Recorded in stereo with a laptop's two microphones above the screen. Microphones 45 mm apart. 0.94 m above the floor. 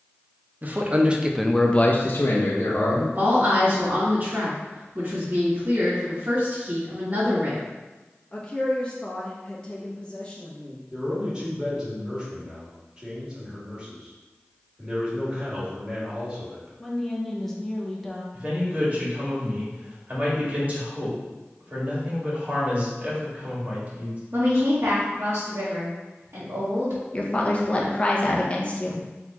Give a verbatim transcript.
The foot under Skippon were obliged to surrender their arm. All eyes were on the track, which was being cleared for the first heat of another race. A curious thought had taken possession of me. There were only two beds in the nursery now, Jane's and her nurse's. And there was no kennel, for Nana also had died. When the onion is nearly done, if any good should come of me, I might begin to hope, for nothing but harm has ever come of my deeds. When we came back across the river, an old, your father's blood cries out against you.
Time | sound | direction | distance
0.6 | a man speaking | 40° right (ahead or behind) | 0.9 m
3.1 | a woman speaking | 40° right (ahead or behind) | 2 m
8.3 | a woman speaking | 20° left (ahead or behind) | 1.0 m
10.9 | a man speaking | 15° right (ahead or behind) | 2 m
16.8 | a woman speaking | 10° left (ahead or behind) | 0.7 m
18.3 | a man speaking | 35° right (ahead or behind) | 2 m
24.3 | a woman speaking | 60° right (ahead or behind) | 1.2 m
27.1 | a woman speaking | 30° left (ahead or behind) | 0.8 m